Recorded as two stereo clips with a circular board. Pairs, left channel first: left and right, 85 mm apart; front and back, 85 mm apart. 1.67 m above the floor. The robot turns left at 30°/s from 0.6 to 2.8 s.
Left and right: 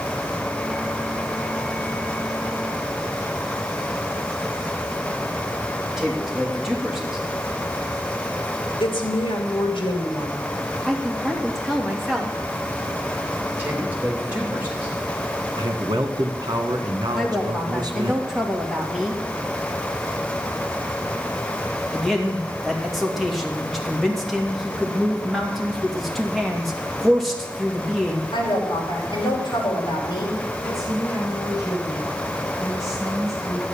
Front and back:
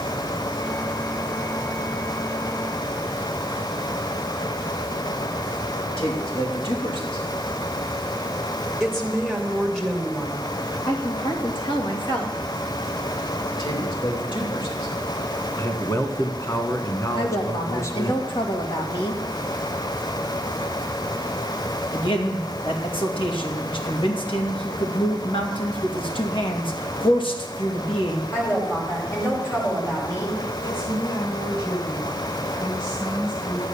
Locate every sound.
6.0 s a man speaking: 5° right, 3.5 m
8.8 s a woman speaking: 85° left, 3 m
10.9 s a woman speaking: straight ahead, 3 m
13.6 s a man speaking: 20° right, 3.5 m
15.6 s a man speaking: 50° right, 1.7 m
17.1 s a woman speaking: 5° right, 2.5 m
21.9 s a man speaking: straight ahead, 2.5 m
28.3 s a woman speaking: 60° left, 5 m
30.6 s a woman speaking: straight ahead, 9.5 m